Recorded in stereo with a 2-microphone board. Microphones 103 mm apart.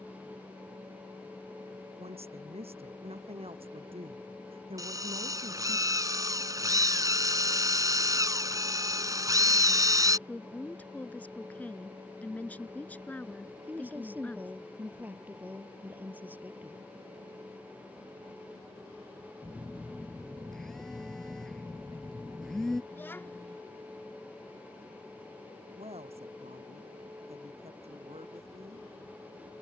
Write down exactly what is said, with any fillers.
Once they missed it, nothing else would do. There was no computer. We've only told this bouquet and mentioned each flower. These are simple and practical and unsuspecting. Well, said Dorothy, have you kept your word with me?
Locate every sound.
2.0 s a woman speaking: 70° right (ahead or behind); by 5.8 s 60° right (ahead or behind)
4.8 s a drill: 35° right (ahead or behind)
10.3 s a woman speaking: 15° left (ahead or behind)
13.7 s a woman speaking: 15° right (ahead or behind)
19.4 s a phone buzzing: 5° left (ahead or behind)
22.9 s a child speaking: 20° left (ahead or behind)
25.8 s a woman speaking: 80° right